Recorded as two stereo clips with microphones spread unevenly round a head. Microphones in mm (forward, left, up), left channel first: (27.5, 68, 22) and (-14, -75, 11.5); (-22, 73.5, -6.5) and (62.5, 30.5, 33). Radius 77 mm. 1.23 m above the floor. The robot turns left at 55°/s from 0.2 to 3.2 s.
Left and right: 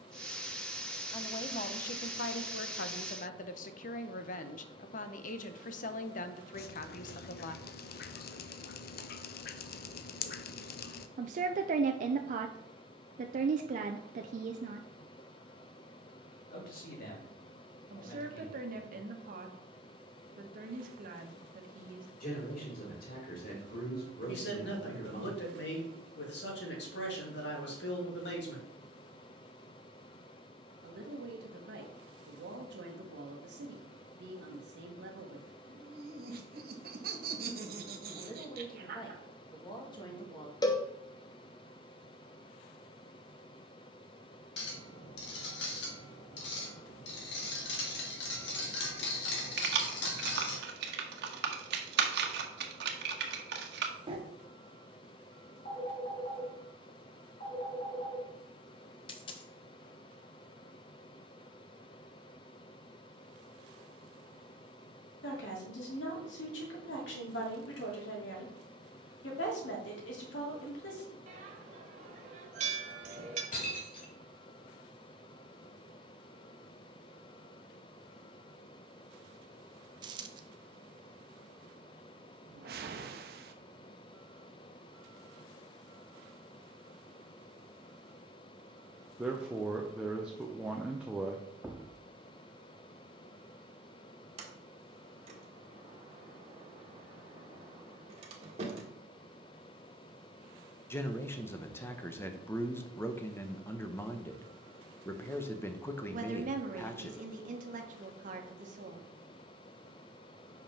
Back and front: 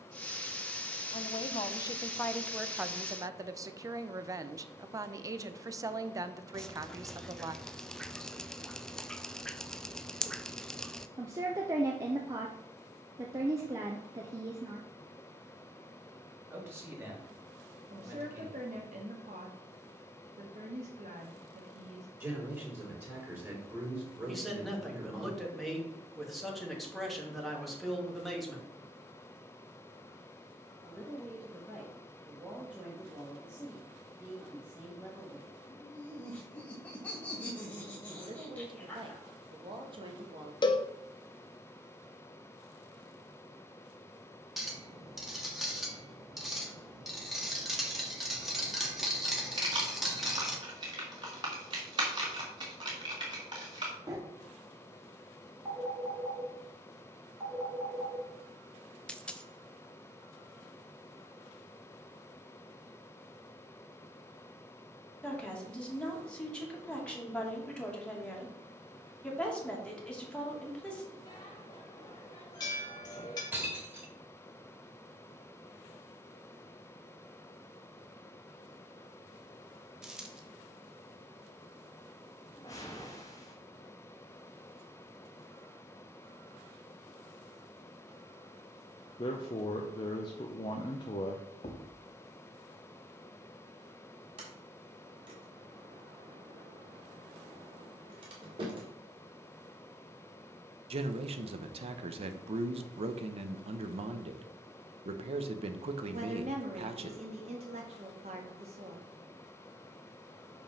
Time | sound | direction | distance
1.1 | a woman speaking | 150° left | 0.7 m
6.5 | dripping | 85° left | 0.6 m
11.2 | a woman speaking | 105° right | 0.5 m
16.5 | a man speaking | 40° left | 2.5 m
17.9 | a woman speaking | 75° right | 1.4 m
22.2 | a man speaking | 40° left | 3.5 m
24.3 | a man speaking | 70° left | 2.5 m
30.8 | a woman speaking | 110° right | 1.1 m
35.7 | laughter | 130° right | 1.6 m
38.1 | a woman speaking | 10° left | 1.6 m
40.6 | a cowbell | 140° left | 0.7 m
44.6 | a clink | 60° left | 1.9 m
49.6 | keys jangling | 90° right | 1.3 m
54.1 | breathing | 50° right | 1.0 m
55.6 | a phone ringing | 25° left | 4 m
59.1 | a dropped coin | 50° left | 0.7 m
65.2 | a woman speaking | 75° left | 2.5 m
71.3 | a bell | 135° right | 1.2 m
73.5 | breaking glass | 35° left | 3.5 m
80.0 | a dropped coin | 60° right | 0.6 m
82.5 | a whoosh | 125° right | 0.7 m
89.2 | a man speaking | 175° left | 0.7 m
91.6 | a thud | 165° left | 0.7 m
94.4 | a sliding door | 55° right | 1.5 m
100.9 | a man speaking | straight ahead | 0.9 m
106.1 | a woman speaking | 75° right | 1.4 m